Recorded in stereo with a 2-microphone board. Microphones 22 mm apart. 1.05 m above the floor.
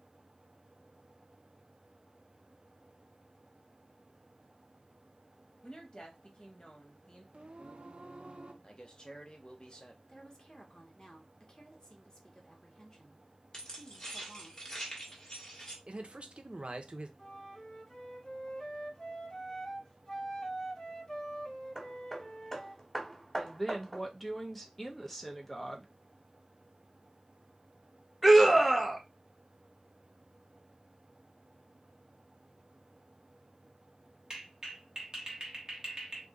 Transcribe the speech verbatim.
When her death became known, the... I guess charity will be said. There was care upon it now, a care that seemed to speak of apprehension. Hmm, so long. It had first given rise to his... And then, what doings in the synagogue?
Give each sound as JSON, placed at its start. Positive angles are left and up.
{"t": 5.6, "sound": "a woman speaking", "side_deg": 50, "distance_m": 1.3}
{"t": 7.3, "sound": "singing", "side_deg": -60, "distance_m": 0.6}
{"t": 8.6, "sound": "a man speaking", "side_deg": 45, "distance_m": 0.8}
{"t": 10.0, "sound": "a woman speaking", "side_deg": 35, "distance_m": 1.2}
{"t": 13.5, "sound": "keys jangling", "side_deg": 30, "distance_m": 1.3}
{"t": 15.9, "sound": "a man speaking", "side_deg": -60, "distance_m": 0.6}
{"t": 17.2, "sound": "a flute", "side_deg": 30, "distance_m": 0.8}
{"t": 21.8, "sound": "hammering", "side_deg": 10, "distance_m": 0.9}
{"t": 23.4, "sound": "a woman speaking", "side_deg": 10, "distance_m": 0.8}
{"t": 28.2, "sound": "a scream", "side_deg": 5, "distance_m": 0.6}
{"t": 34.3, "sound": "a clap", "side_deg": -30, "distance_m": 1.3}